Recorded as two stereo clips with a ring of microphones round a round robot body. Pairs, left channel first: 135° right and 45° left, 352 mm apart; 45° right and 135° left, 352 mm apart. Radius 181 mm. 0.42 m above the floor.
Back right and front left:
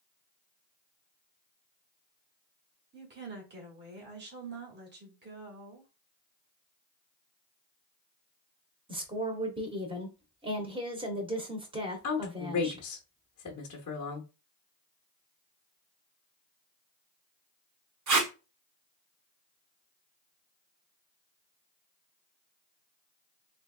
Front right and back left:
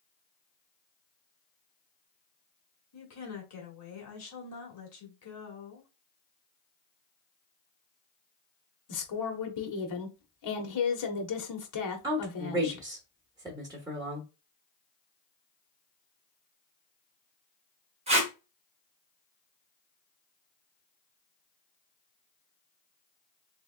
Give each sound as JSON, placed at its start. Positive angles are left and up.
{"t": 2.9, "sound": "a woman speaking", "azimuth_deg": -10, "distance_m": 2.0}
{"t": 8.9, "sound": "a woman speaking", "azimuth_deg": -30, "distance_m": 1.5}
{"t": 12.0, "sound": "a woman speaking", "azimuth_deg": -150, "distance_m": 1.1}
{"t": 18.1, "sound": "tape being pulled", "azimuth_deg": 70, "distance_m": 1.8}